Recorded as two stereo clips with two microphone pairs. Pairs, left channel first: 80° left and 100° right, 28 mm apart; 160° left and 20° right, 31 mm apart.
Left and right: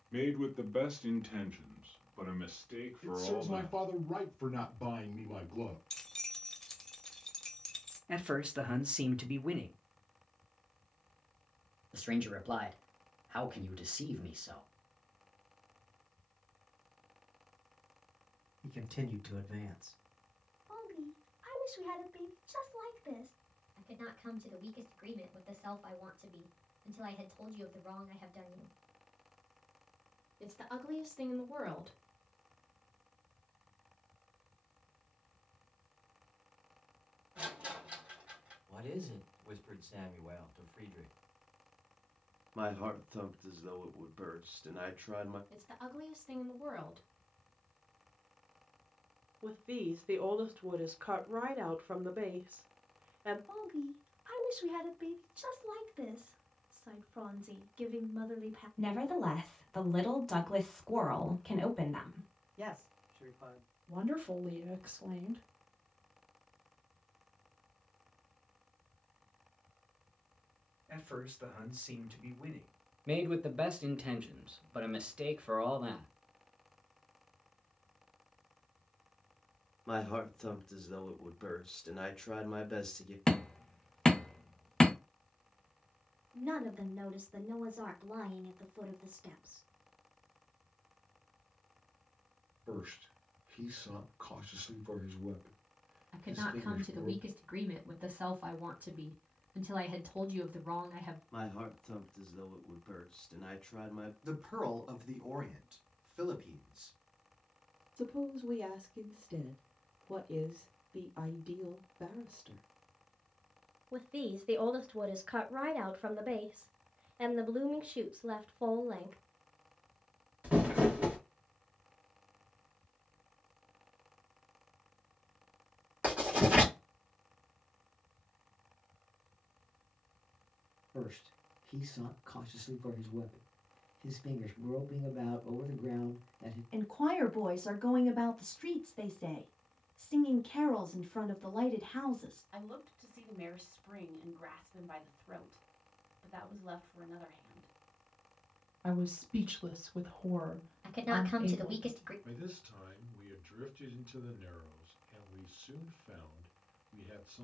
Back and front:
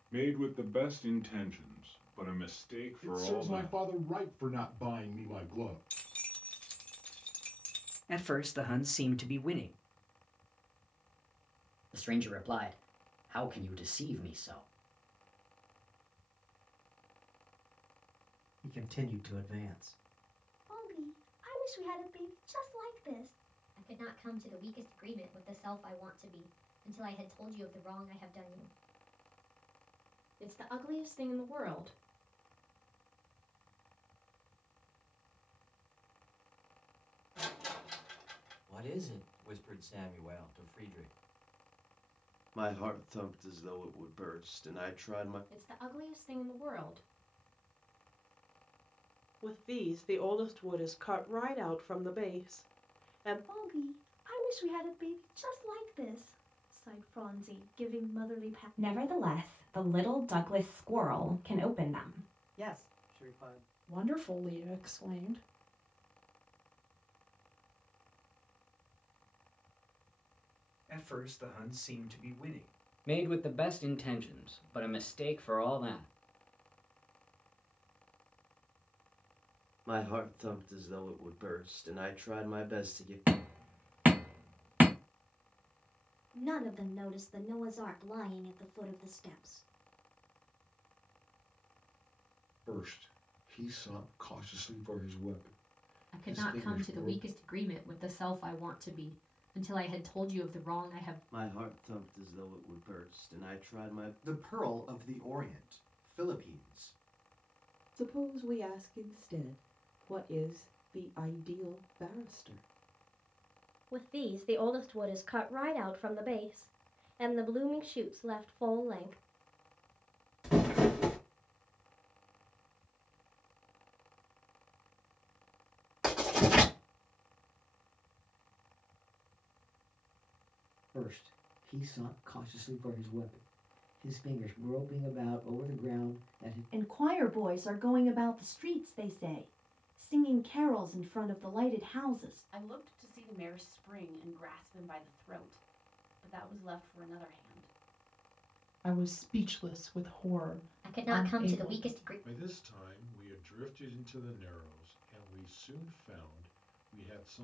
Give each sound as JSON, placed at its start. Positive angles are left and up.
{"t": 0.1, "sound": "a man speaking", "azimuth_deg": -15, "distance_m": 0.9}
{"t": 3.0, "sound": "a man speaking", "azimuth_deg": -5, "distance_m": 0.8}
{"t": 5.9, "sound": "keys jangling", "azimuth_deg": 140, "distance_m": 0.5}
{"t": 8.1, "sound": "a man speaking", "azimuth_deg": -125, "distance_m": 0.5}
{"t": 11.9, "sound": "a man speaking", "azimuth_deg": -70, "distance_m": 0.8}
{"t": 18.6, "sound": "a man speaking", "azimuth_deg": -60, "distance_m": 1.4}
{"t": 20.7, "sound": "a woman speaking", "azimuth_deg": -75, "distance_m": 1.5}
{"t": 23.8, "sound": "a woman speaking", "azimuth_deg": -75, "distance_m": 1.5}
{"t": 30.4, "sound": "a woman speaking", "azimuth_deg": -20, "distance_m": 1.0}
{"t": 37.4, "sound": "a rattle", "azimuth_deg": -105, "distance_m": 1.5}
{"t": 38.7, "sound": "a man speaking", "azimuth_deg": -100, "distance_m": 1.6}
{"t": 42.5, "sound": "a man speaking", "azimuth_deg": -100, "distance_m": 0.6}
{"t": 45.5, "sound": "a woman speaking", "azimuth_deg": -60, "distance_m": 1.4}
{"t": 49.4, "sound": "a woman speaking", "azimuth_deg": -120, "distance_m": 0.6}
{"t": 53.5, "sound": "a woman speaking", "azimuth_deg": -65, "distance_m": 1.0}
{"t": 58.8, "sound": "a woman speaking", "azimuth_deg": -15, "distance_m": 1.1}
{"t": 62.6, "sound": "a man speaking", "azimuth_deg": -85, "distance_m": 1.2}
{"t": 63.9, "sound": "a woman speaking", "azimuth_deg": -90, "distance_m": 1.0}
{"t": 70.9, "sound": "a man speaking", "azimuth_deg": -100, "distance_m": 1.6}
{"t": 73.1, "sound": "a man speaking", "azimuth_deg": -155, "distance_m": 0.6}
{"t": 79.9, "sound": "a man speaking", "azimuth_deg": 0, "distance_m": 0.7}
{"t": 83.3, "sound": "hammering", "azimuth_deg": 5, "distance_m": 0.7}
{"t": 86.3, "sound": "a woman speaking", "azimuth_deg": -115, "distance_m": 1.0}
{"t": 92.7, "sound": "a man speaking", "azimuth_deg": -105, "distance_m": 1.3}
{"t": 96.1, "sound": "a woman speaking", "azimuth_deg": -125, "distance_m": 1.7}
{"t": 101.3, "sound": "a man speaking", "azimuth_deg": 5, "distance_m": 1.1}
{"t": 104.2, "sound": "a man speaking", "azimuth_deg": -50, "distance_m": 1.0}
{"t": 108.0, "sound": "a woman speaking", "azimuth_deg": -70, "distance_m": 1.6}
{"t": 113.9, "sound": "a woman speaking", "azimuth_deg": -65, "distance_m": 0.6}
{"t": 120.4, "sound": "crumpling", "azimuth_deg": -90, "distance_m": 1.1}
{"t": 126.0, "sound": "writing", "azimuth_deg": -90, "distance_m": 1.4}
{"t": 130.9, "sound": "a man speaking", "azimuth_deg": -15, "distance_m": 0.7}
{"t": 136.7, "sound": "a woman speaking", "azimuth_deg": 20, "distance_m": 0.8}
{"t": 142.5, "sound": "a woman speaking", "azimuth_deg": -80, "distance_m": 1.9}
{"t": 148.8, "sound": "a woman speaking", "azimuth_deg": -130, "distance_m": 1.1}
{"t": 150.8, "sound": "a woman speaking", "azimuth_deg": -60, "distance_m": 1.3}
{"t": 152.2, "sound": "a man speaking", "azimuth_deg": -130, "distance_m": 1.7}